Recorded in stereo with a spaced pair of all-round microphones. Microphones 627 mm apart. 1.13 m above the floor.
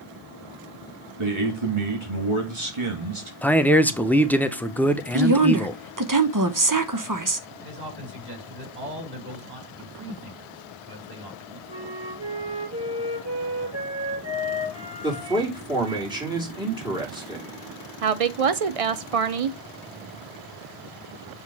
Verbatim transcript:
They ate the meat and wore the skins. Pioneers believed in it for good and Yonder, evil. The temple of sacrifice. It is often suggested that all liberals ought to be free thinkers when they ought. The flake formation is interesting. How big was it? Asked Barney.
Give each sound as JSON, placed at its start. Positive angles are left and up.
{"t": 1.2, "sound": "a man speaking", "side_deg": -50, "distance_m": 2.5}
{"t": 3.4, "sound": "a man speaking", "side_deg": 5, "distance_m": 0.6}
{"t": 5.1, "sound": "a woman speaking", "side_deg": -30, "distance_m": 1.0}
{"t": 7.6, "sound": "a man speaking", "side_deg": -20, "distance_m": 5.5}
{"t": 11.7, "sound": "a flute", "side_deg": -25, "distance_m": 5.0}
{"t": 15.0, "sound": "a man speaking", "side_deg": -5, "distance_m": 3.0}
{"t": 18.0, "sound": "a woman speaking", "side_deg": -60, "distance_m": 0.7}